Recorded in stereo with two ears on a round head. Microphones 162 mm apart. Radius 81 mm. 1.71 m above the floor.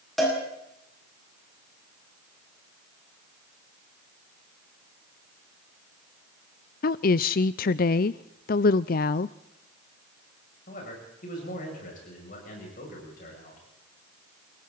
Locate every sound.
0.2 s a cowbell: centre (ahead or behind), 10 m
6.8 s a woman speaking: 50° left (ahead or behind), 0.5 m
10.7 s a man speaking: 50° left (ahead or behind), 9.5 m